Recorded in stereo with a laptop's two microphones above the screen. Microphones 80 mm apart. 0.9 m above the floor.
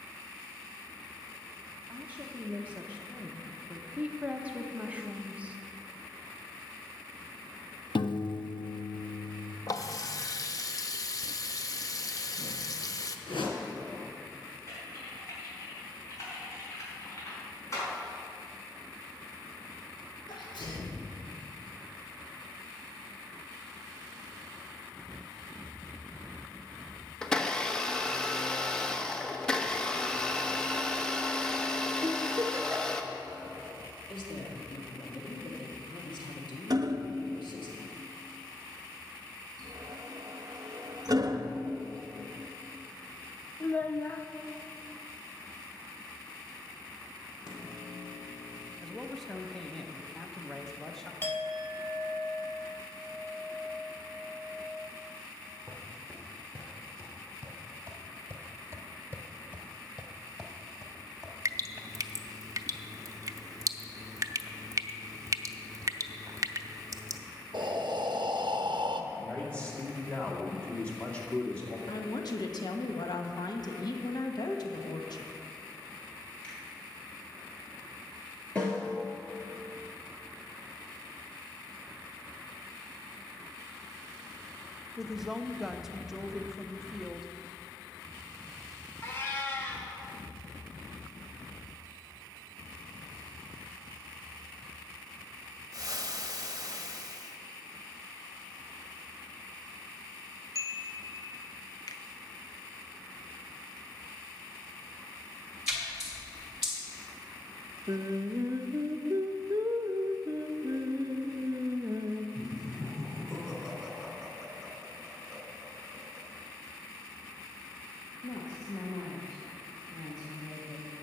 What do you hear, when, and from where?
1.9 s a woman speaking: 20° right (ahead or behind), 0.7 m
4.0 s a woman speaking: 15° right (ahead or behind), 0.8 m
8.0 s a piano: 80° left, 0.5 m
9.7 s a running tap: 45° left (ahead or behind), 0.7 m
13.3 s a whoosh: 80° left, 3.5 m
14.7 s typing on a keyboard: 40° left (ahead or behind), 4.5 m
20.3 s a sneeze: 70° left (ahead or behind), 3 m
27.2 s a blender: 10° left (ahead or behind), 0.9 m
32.0 s a giggle: 35° right (ahead or behind), 0.8 m
34.1 s a woman speaking: 65° left (ahead or behind), 1.8 m
36.7 s hammering: 50° right (ahead or behind), 0.8 m
43.6 s a child speaking: 25° left (ahead or behind), 0.8 m
47.5 s a microwave: 60° left (ahead or behind), 1.9 m
48.8 s a man speaking: 5° left (ahead or behind), 0.8 m
51.2 s a clink: 30° left (ahead or behind), 1.2 m
55.7 s footsteps: 15° right (ahead or behind), 4 m; by 61.4 s centre (ahead or behind), 3 m
61.5 s dripping: 40° right (ahead or behind), 0.5 m
67.5 s breathing: 70° right (ahead or behind), 0.6 m
69.1 s a man speaking: 15° left (ahead or behind), 2.5 m
71.9 s a woman speaking: 55° left (ahead or behind), 1.1 m
76.4 s a finger snap: 15° left (ahead or behind), 3 m
78.5 s a snare drum: 15° left (ahead or behind), 3 m
85.0 s a woman speaking: 5° right (ahead or behind), 0.8 m
89.0 s a cat meowing: 30° left (ahead or behind), 1.1 m
95.7 s frying: 45° right (ahead or behind), 0.9 m
100.5 s a chime: 40° right (ahead or behind), 0.6 m
101.9 s a finger snap: 50° left (ahead or behind), 0.5 m
105.7 s a splash: 5° right (ahead or behind), 3 m
107.9 s singing: 45° right (ahead or behind), 0.7 m
112.3 s laughter: centre (ahead or behind), 4.5 m
118.2 s a woman speaking: 50° left (ahead or behind), 1.1 m